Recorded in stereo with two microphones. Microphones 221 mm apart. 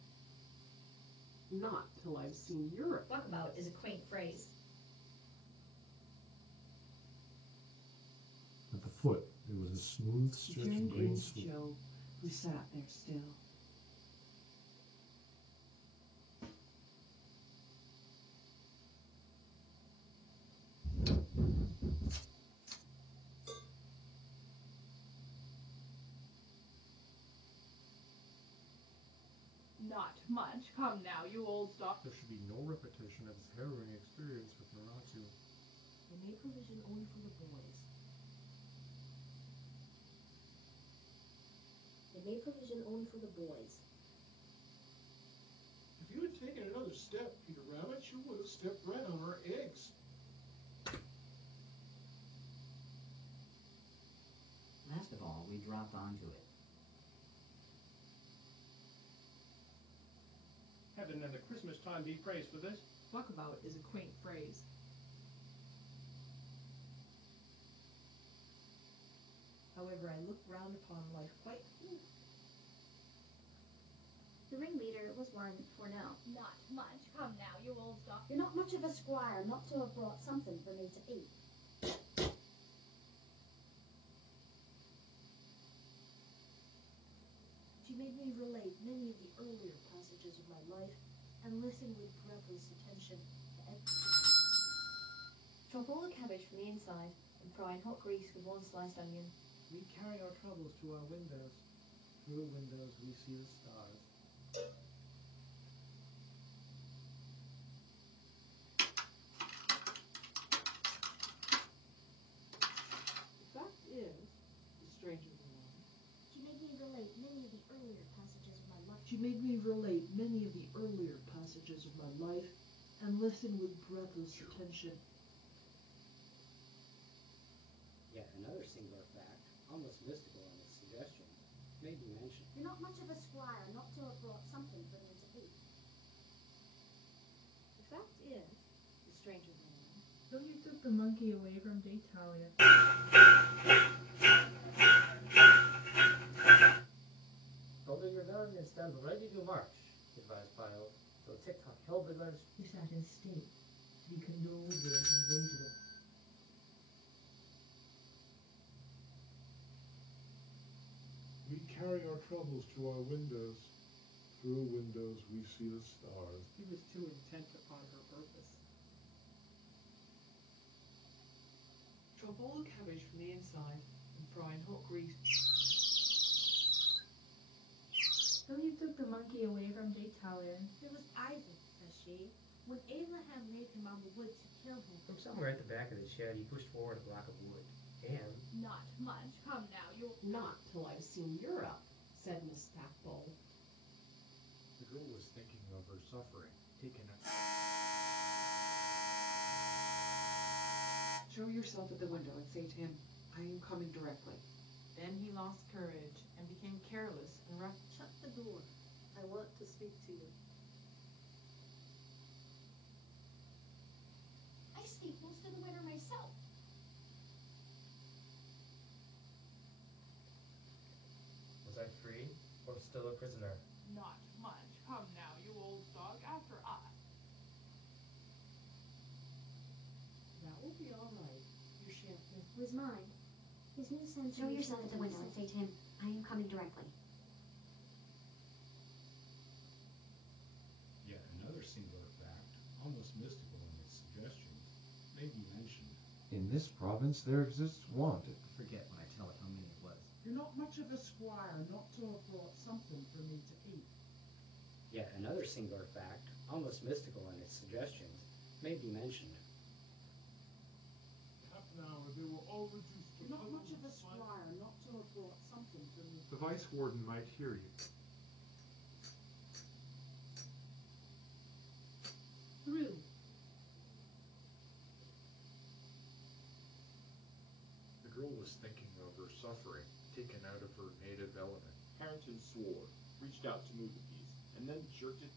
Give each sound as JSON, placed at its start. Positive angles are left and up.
{"t": 1.5, "sound": "a woman speaking", "side_deg": -20, "distance_m": 1.6}
{"t": 3.1, "sound": "a woman speaking", "side_deg": 35, "distance_m": 2.0}
{"t": 8.7, "sound": "a man speaking", "side_deg": -10, "distance_m": 1.3}
{"t": 10.4, "sound": "a woman speaking", "side_deg": 40, "distance_m": 1.3}
{"t": 16.4, "sound": "a snare drum", "side_deg": -15, "distance_m": 1.9}
{"t": 20.8, "sound": "chewing", "side_deg": 45, "distance_m": 1.2}
{"t": 23.5, "sound": "a cowbell", "side_deg": -5, "distance_m": 1.4}
{"t": 29.8, "sound": "a woman speaking", "side_deg": -25, "distance_m": 1.5}
{"t": 32.0, "sound": "a man speaking", "side_deg": -20, "distance_m": 1.3}
{"t": 36.1, "sound": "a woman speaking", "side_deg": 5, "distance_m": 1.1}
{"t": 42.1, "sound": "a woman speaking", "side_deg": 20, "distance_m": 2.0}
{"t": 46.0, "sound": "a man speaking", "side_deg": 30, "distance_m": 1.9}
{"t": 50.9, "sound": "snoring", "side_deg": 20, "distance_m": 1.8}
{"t": 54.8, "sound": "a man speaking", "side_deg": 35, "distance_m": 1.4}
{"t": 61.0, "sound": "a man speaking", "side_deg": 30, "distance_m": 1.4}
{"t": 63.1, "sound": "a woman speaking", "side_deg": 30, "distance_m": 1.2}
{"t": 69.8, "sound": "a woman speaking", "side_deg": 40, "distance_m": 1.4}
{"t": 74.5, "sound": "a woman speaking", "side_deg": -20, "distance_m": 1.7}
{"t": 76.2, "sound": "a woman speaking", "side_deg": -20, "distance_m": 2.5}
{"t": 78.3, "sound": "a woman speaking", "side_deg": 20, "distance_m": 2.0}
{"t": 81.8, "sound": "writing", "side_deg": 50, "distance_m": 1.1}
{"t": 87.8, "sound": "a woman speaking", "side_deg": -15, "distance_m": 1.3}
{"t": 93.9, "sound": "a doorbell", "side_deg": 20, "distance_m": 1.8}
{"t": 95.7, "sound": "a woman speaking", "side_deg": 20, "distance_m": 2.5}
{"t": 99.7, "sound": "a man speaking", "side_deg": -25, "distance_m": 1.3}
{"t": 104.5, "sound": "a cowbell", "side_deg": -30, "distance_m": 0.8}
{"t": 108.8, "sound": "typing on a keyboard", "side_deg": -45, "distance_m": 0.8}
{"t": 113.4, "sound": "a woman speaking", "side_deg": 20, "distance_m": 1.6}
{"t": 116.3, "sound": "a woman speaking", "side_deg": 25, "distance_m": 1.2}
{"t": 119.1, "sound": "a woman speaking", "side_deg": 25, "distance_m": 1.4}
{"t": 124.3, "sound": "whispering", "side_deg": -15, "distance_m": 1.6}
{"t": 128.1, "sound": "a man speaking", "side_deg": -10, "distance_m": 1.6}
{"t": 132.6, "sound": "a woman speaking", "side_deg": 10, "distance_m": 1.5}
{"t": 137.8, "sound": "a woman speaking", "side_deg": 0, "distance_m": 2.5}
{"t": 140.3, "sound": "a woman speaking", "side_deg": 50, "distance_m": 1.8}
{"t": 142.6, "sound": "hammering", "side_deg": 45, "distance_m": 1.1}
{"t": 147.9, "sound": "a man speaking", "side_deg": -15, "distance_m": 1.1}
{"t": 152.6, "sound": "a woman speaking", "side_deg": 50, "distance_m": 1.7}
{"t": 154.7, "sound": "a doorbell", "side_deg": -5, "distance_m": 2.5}
{"t": 161.4, "sound": "a man speaking", "side_deg": 30, "distance_m": 2.0}
{"t": 166.6, "sound": "a woman speaking", "side_deg": -15, "distance_m": 1.8}
{"t": 172.2, "sound": "a woman speaking", "side_deg": 35, "distance_m": 1.9}
{"t": 175.2, "sound": "a bird", "side_deg": 20, "distance_m": 2.0}
{"t": 178.5, "sound": "a woman speaking", "side_deg": 20, "distance_m": 1.1}
{"t": 180.8, "sound": "a woman speaking", "side_deg": 30, "distance_m": 1.4}
{"t": 185.1, "sound": "a man speaking", "side_deg": 50, "distance_m": 1.7}
{"t": 188.5, "sound": "a woman speaking", "side_deg": 25, "distance_m": 1.5}
{"t": 190.2, "sound": "a woman speaking", "side_deg": 40, "distance_m": 2.0}
{"t": 194.8, "sound": "a man speaking", "side_deg": -5, "distance_m": 1.1}
{"t": 197.2, "sound": "a buzzer", "side_deg": 50, "distance_m": 0.9}
{"t": 201.3, "sound": "a woman speaking", "side_deg": 15, "distance_m": 1.8}
{"t": 205.0, "sound": "a woman speaking", "side_deg": -5, "distance_m": 2.5}
{"t": 207.9, "sound": "a woman speaking", "side_deg": 0, "distance_m": 1.0}
{"t": 214.7, "sound": "a woman speaking", "side_deg": 20, "distance_m": 1.7}
{"t": 221.7, "sound": "a man speaking", "side_deg": 15, "distance_m": 2.5}
{"t": 223.8, "sound": "a woman speaking", "side_deg": -10, "distance_m": 1.0}
{"t": 230.4, "sound": "a woman speaking", "side_deg": -15, "distance_m": 2.5}
{"t": 232.6, "sound": "a woman speaking", "side_deg": -20, "distance_m": 1.5}
{"t": 234.3, "sound": "a woman speaking", "side_deg": 20, "distance_m": 1.2}
{"t": 241.0, "sound": "a man speaking", "side_deg": 40, "distance_m": 1.9}
{"t": 246.3, "sound": "a man speaking", "side_deg": -15, "distance_m": 1.1}
{"t": 248.4, "sound": "a man speaking", "side_deg": -10, "distance_m": 1.4}
{"t": 250.2, "sound": "a woman speaking", "side_deg": 50, "distance_m": 1.7}
{"t": 254.9, "sound": "a man speaking", "side_deg": -10, "distance_m": 1.6}
{"t": 261.4, "sound": "a man speaking", "side_deg": 25, "distance_m": 2.5}
{"t": 263.2, "sound": "a woman speaking", "side_deg": 20, "distance_m": 2.5}
{"t": 266.3, "sound": "a man speaking", "side_deg": 25, "distance_m": 1.1}
{"t": 267.8, "sound": "a clink", "side_deg": 50, "distance_m": 1.1}
{"t": 272.6, "sound": "a woman speaking", "side_deg": -25, "distance_m": 1.2}
{"t": 278.0, "sound": "a man speaking", "side_deg": 5, "distance_m": 1.5}
{"t": 282.0, "sound": "a man speaking", "side_deg": 30, "distance_m": 1.7}